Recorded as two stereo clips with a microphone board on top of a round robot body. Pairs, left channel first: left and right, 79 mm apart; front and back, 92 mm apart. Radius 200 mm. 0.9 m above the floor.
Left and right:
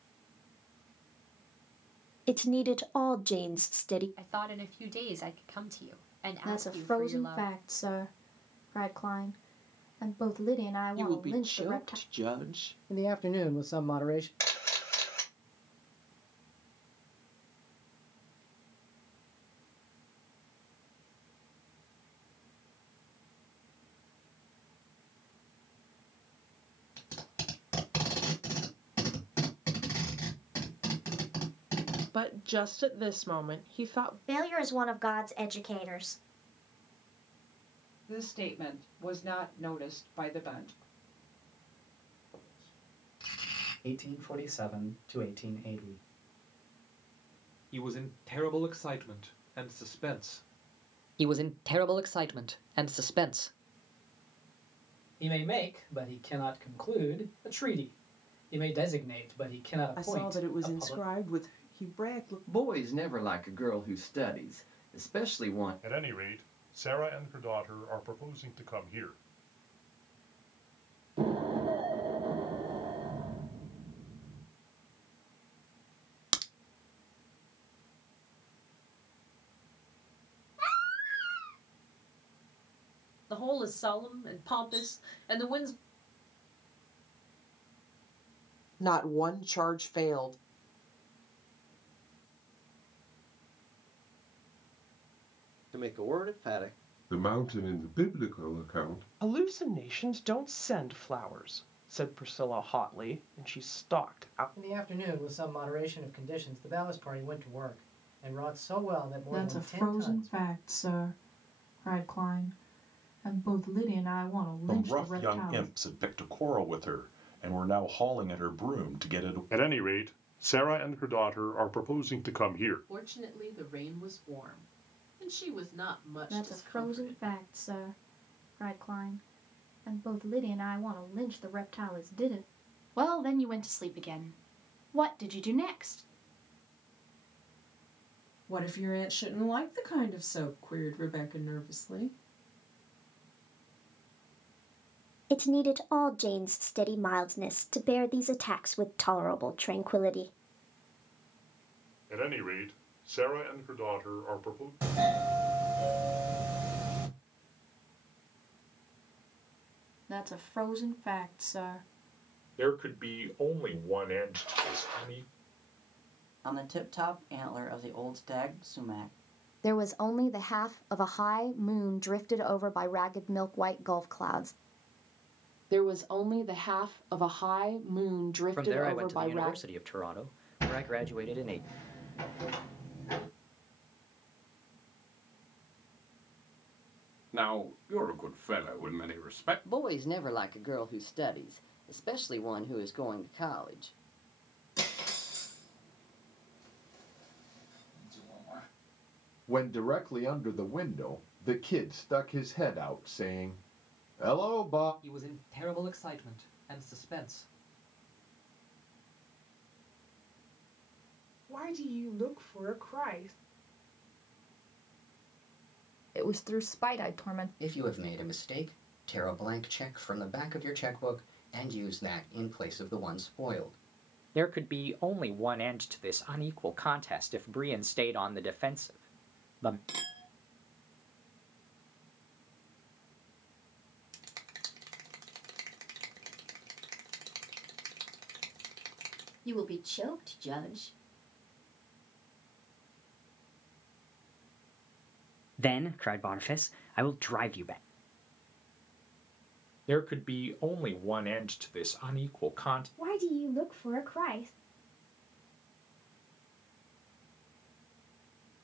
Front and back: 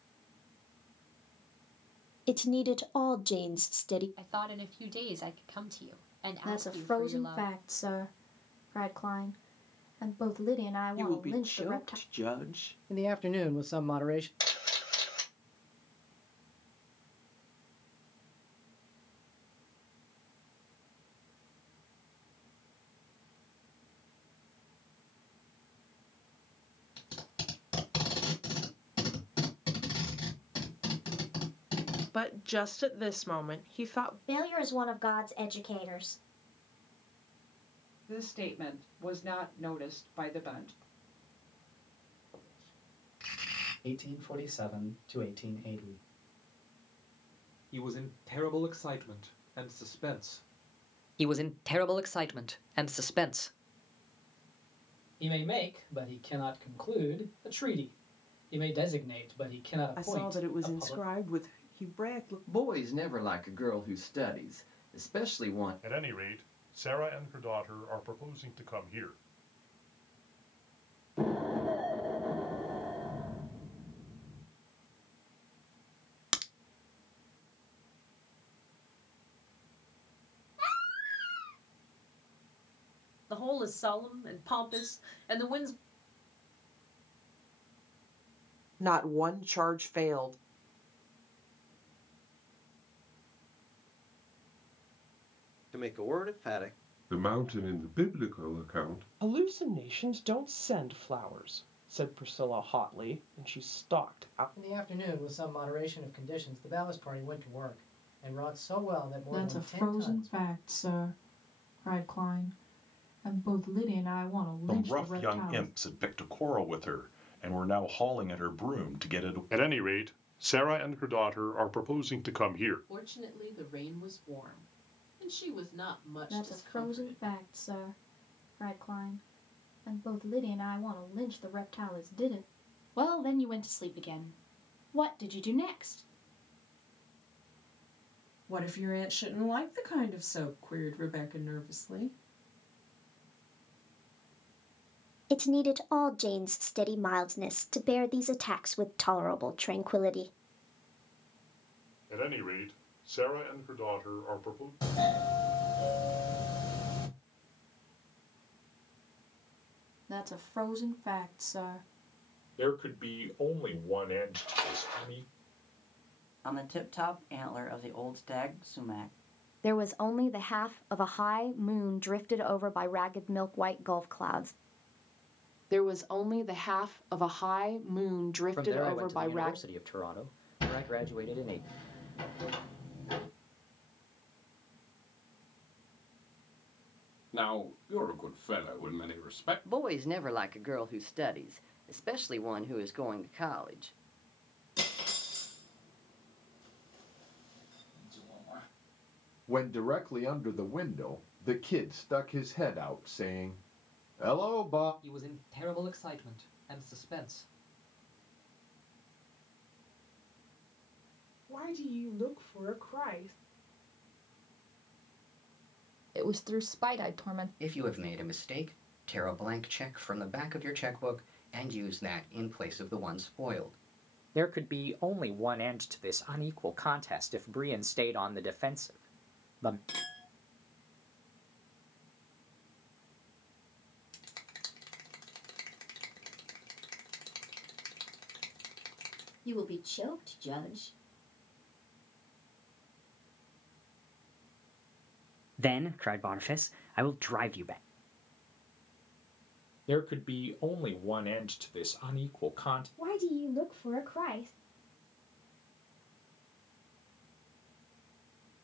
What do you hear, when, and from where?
2.3 s a woman speaking: 15° left, 0.6 m
4.2 s a woman speaking: 140° right, 0.7 m
6.5 s a woman speaking: 50° left, 1.0 m
11.0 s a woman speaking: 65° right, 0.7 m
12.9 s a man speaking: 85° left, 0.5 m
14.4 s a camera shutter: 35° left, 1.9 m
27.0 s tape being pulled: 30° left, 1.8 m
32.1 s a woman speaking: 90° right, 0.6 m
34.3 s a woman speaking: straight ahead, 1.1 m
38.1 s a woman speaking: 65° left, 1.5 m
40.8 s writing: 75° left, 1.2 m
43.8 s a man speaking: 30° left, 1.7 m
47.7 s a man speaking: 20° left, 1.0 m
51.2 s a man speaking: 90° right, 0.5 m
55.2 s a man speaking: 35° left, 1.6 m
60.0 s a woman speaking: 55° left, 0.9 m
62.5 s a woman speaking: 35° left, 1.3 m
65.8 s a man speaking: 125° right, 1.1 m
71.2 s an explosion: 90° right, 0.6 m
76.3 s a crack: 100° right, 0.6 m
80.6 s a baby crying: 40° left, 0.6 m
83.3 s a woman speaking: 55° left, 1.2 m
84.7 s cutlery clinking: 70° left, 1.1 m
88.8 s a woman speaking: 115° left, 0.6 m
95.7 s a man speaking: 90° right, 0.8 m
97.1 s a man speaking: 105° left, 1.5 m
99.2 s a woman speaking: 175° left, 0.5 m
104.6 s a man speaking: 35° right, 1.7 m
109.3 s a woman speaking: 35° left, 1.9 m
114.7 s a man speaking: 80° right, 1.0 m
119.5 s a man speaking: 90° left, 0.8 m
122.9 s a woman speaking: 40° right, 1.5 m
126.3 s a woman speaking: 25° right, 0.9 m
133.0 s a woman speaking: 10° right, 1.1 m
138.5 s a woman speaking: 55° left, 1.5 m
145.3 s a woman speaking: 60° left, 0.7 m
152.1 s a man speaking: 20° right, 1.5 m
154.8 s a doorbell: 30° right, 1.8 m
160.1 s a woman speaking: 155° right, 1.0 m
162.6 s a man speaking: 20° right, 1.4 m
164.3 s a splash: 120° right, 0.7 m
166.4 s a man speaking: 70° right, 1.1 m
169.6 s a woman speaking: 60° left, 0.5 m
175.7 s a woman speaking: 95° right, 0.7 m
178.6 s a man speaking: straight ahead, 0.7 m
180.6 s a sliding door: 30° left, 1.9 m
187.3 s a man speaking: 25° right, 1.0 m
189.7 s a woman speaking: 100° left, 0.5 m
194.8 s cutlery clinking: 40° left, 1.2 m
199.5 s a man speaking: 50° left, 0.8 m
205.0 s a man speaking: 35° left, 2.0 m
211.5 s a woman speaking: 5° right, 1.4 m
216.2 s a woman speaking: 140° left, 0.6 m
217.6 s a man speaking: 105° left, 1.1 m
224.3 s a man speaking: 140° right, 0.5 m
229.9 s a clink: 50° right, 1.0 m
234.1 s a finger snap: 45° right, 0.8 m
239.4 s a woman speaking: 5° right, 1.5 m
245.6 s a man speaking: 135° left, 0.6 m
249.9 s a man speaking: 15° left, 0.6 m
253.0 s a woman speaking: 30° left, 1.1 m